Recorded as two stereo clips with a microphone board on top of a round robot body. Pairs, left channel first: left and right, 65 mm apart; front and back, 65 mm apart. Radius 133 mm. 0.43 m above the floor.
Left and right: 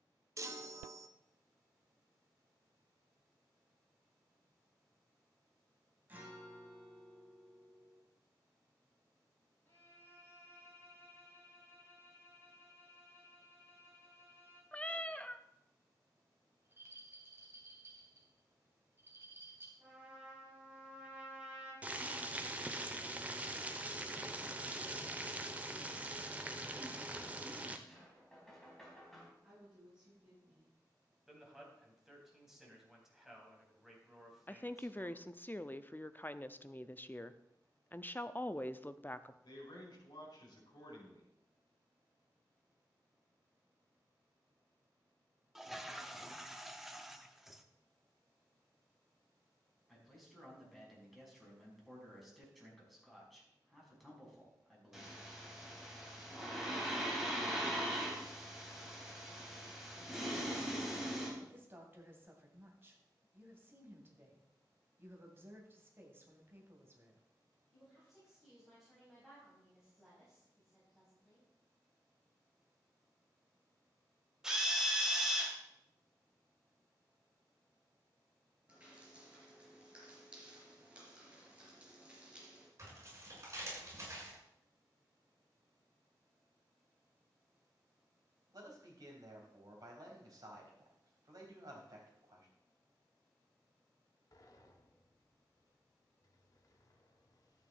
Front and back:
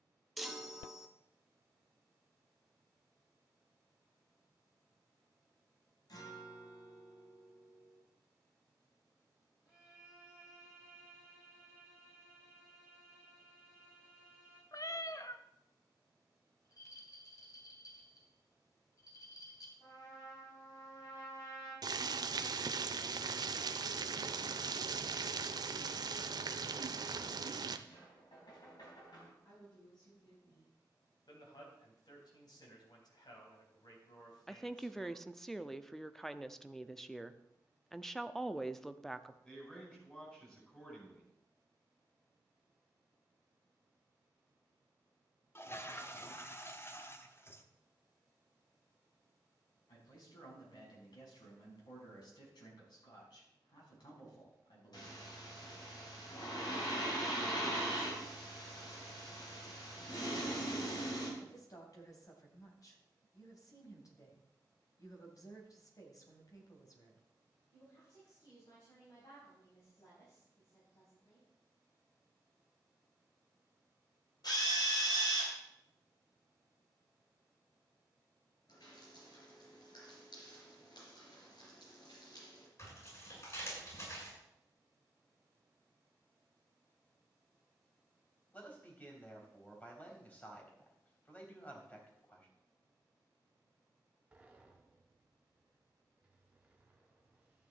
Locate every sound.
0.4 s a chime: 95° right, 1.3 m
6.1 s a guitar: 25° right, 3 m
9.7 s a violin: 30° left, 5 m
14.7 s a cat meowing: 20° left, 0.7 m
16.6 s a rattle: 35° right, 3.5 m
19.8 s a trumpet: 15° right, 6.5 m
21.8 s boiling: 160° right, 0.6 m
27.9 s knocking: 5° left, 3.5 m
29.4 s a woman speaking: 10° right, 7.5 m
31.3 s a man speaking: 5° right, 3.5 m
34.5 s a woman speaking: 80° left, 0.8 m
39.4 s a man speaking: 75° left, 4.5 m
45.5 s a toilet flushing: 5° right, 1.2 m
49.9 s a man speaking: straight ahead, 5.5 m
54.9 s breathing: 5° right, 4 m
61.4 s a woman speaking: 35° right, 3 m
67.7 s a woman speaking: straight ahead, 4.5 m
74.4 s a drill: 10° right, 3 m
78.7 s dripping: 15° right, 3.5 m
82.8 s tearing paper: 45° right, 7.5 m
88.5 s a man speaking: 70° right, 4 m
94.3 s a sliding door: 105° left, 1.9 m